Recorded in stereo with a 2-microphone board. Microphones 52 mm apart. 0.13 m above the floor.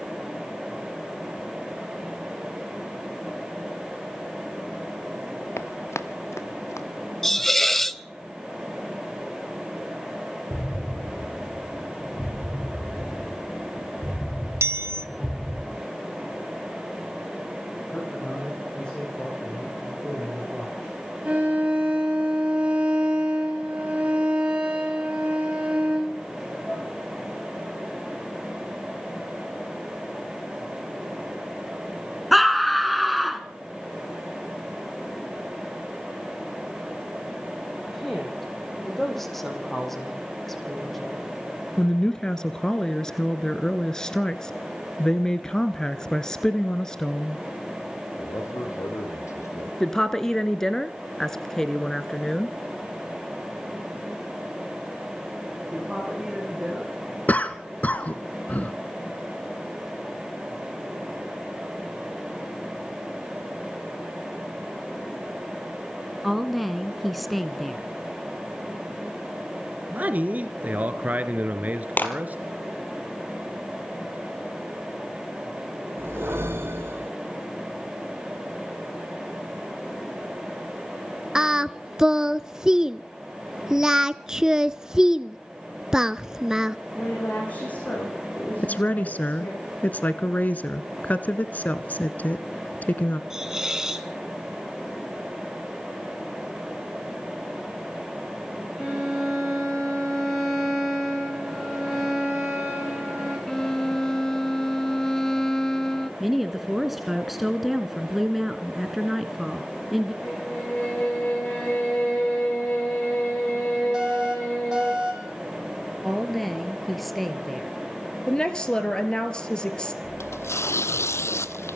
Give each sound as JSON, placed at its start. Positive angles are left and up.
{"t": 5.6, "sound": "running footsteps", "side_deg": 65, "distance_m": 0.7}
{"t": 7.2, "sound": "a hiss", "side_deg": 5, "distance_m": 0.5}
{"t": 10.5, "sound": "an explosion", "side_deg": 20, "distance_m": 5.0}
{"t": 14.6, "sound": "a chime", "side_deg": -60, "distance_m": 0.7}
{"t": 17.9, "sound": "a man speaking", "side_deg": 20, "distance_m": 9.5}
{"t": 21.2, "sound": "a violin", "side_deg": -25, "distance_m": 8.0}
{"t": 26.7, "sound": "dishes clattering", "side_deg": 30, "distance_m": 9.0}
{"t": 32.3, "sound": "a scream", "side_deg": 0, "distance_m": 1.5}
{"t": 37.9, "sound": "a woman speaking", "side_deg": 5, "distance_m": 5.0}
{"t": 41.8, "sound": "a woman speaking", "side_deg": 10, "distance_m": 1.5}
{"t": 48.2, "sound": "a man speaking", "side_deg": 75, "distance_m": 6.0}
{"t": 49.8, "sound": "a woman speaking", "side_deg": 10, "distance_m": 1.5}
{"t": 55.7, "sound": "a woman speaking", "side_deg": -10, "distance_m": 10.0}
{"t": 57.3, "sound": "a cough", "side_deg": 30, "distance_m": 1.4}
{"t": 66.2, "sound": "a woman speaking", "side_deg": 0, "distance_m": 1.1}
{"t": 69.9, "sound": "a man speaking", "side_deg": -30, "distance_m": 2.0}
{"t": 72.0, "sound": "a clap", "side_deg": 35, "distance_m": 2.5}
{"t": 76.0, "sound": "a whoosh", "side_deg": -50, "distance_m": 2.0}
{"t": 81.3, "sound": "singing", "side_deg": -15, "distance_m": 0.6}
{"t": 87.0, "sound": "a woman speaking", "side_deg": 30, "distance_m": 9.5}
{"t": 88.6, "sound": "a woman speaking", "side_deg": 30, "distance_m": 1.3}
{"t": 93.3, "sound": "a hiss", "side_deg": -10, "distance_m": 1.5}
{"t": 98.8, "sound": "a violin", "side_deg": 5, "distance_m": 8.0}
{"t": 103.5, "sound": "a violin", "side_deg": 10, "distance_m": 1.1}
{"t": 106.2, "sound": "a woman speaking", "side_deg": -5, "distance_m": 1.5}
{"t": 110.2, "sound": "a violin", "side_deg": 30, "distance_m": 9.0}
{"t": 113.9, "sound": "an alarm", "side_deg": -15, "distance_m": 8.0}
{"t": 116.0, "sound": "a woman speaking", "side_deg": 0, "distance_m": 2.5}
{"t": 118.3, "sound": "a woman speaking", "side_deg": 20, "distance_m": 2.5}
{"t": 120.0, "sound": "tearing paper", "side_deg": 65, "distance_m": 0.7}